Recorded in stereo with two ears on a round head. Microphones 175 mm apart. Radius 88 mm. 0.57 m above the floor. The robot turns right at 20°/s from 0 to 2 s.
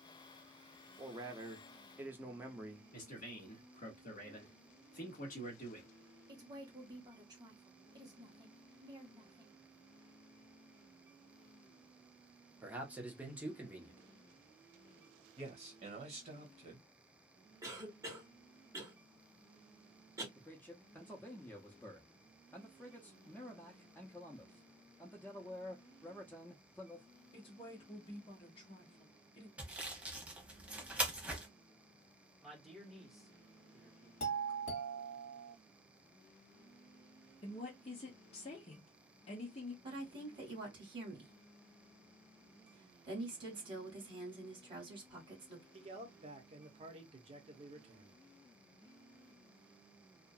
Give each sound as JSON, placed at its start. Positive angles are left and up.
{"t": 1.0, "sound": "a man speaking", "side_deg": -20, "distance_m": 0.7}
{"t": 2.9, "sound": "a man speaking", "side_deg": 45, "distance_m": 1.5}
{"t": 6.3, "sound": "a woman speaking", "side_deg": -25, "distance_m": 1.2}
{"t": 12.6, "sound": "a man speaking", "side_deg": -10, "distance_m": 1.0}
{"t": 15.4, "sound": "a man speaking", "side_deg": -35, "distance_m": 1.2}
{"t": 17.6, "sound": "a cough", "side_deg": -20, "distance_m": 1.4}
{"t": 20.4, "sound": "a man speaking", "side_deg": 10, "distance_m": 0.6}
{"t": 27.3, "sound": "a woman speaking", "side_deg": 30, "distance_m": 1.0}
{"t": 29.6, "sound": "sawing", "side_deg": -5, "distance_m": 1.0}
{"t": 32.4, "sound": "a man speaking", "side_deg": 0, "distance_m": 1.5}
{"t": 34.2, "sound": "a doorbell", "side_deg": 40, "distance_m": 1.7}
{"t": 37.4, "sound": "a woman speaking", "side_deg": 35, "distance_m": 0.7}
{"t": 39.8, "sound": "a woman speaking", "side_deg": -25, "distance_m": 1.8}
{"t": 45.7, "sound": "a man speaking", "side_deg": -35, "distance_m": 0.8}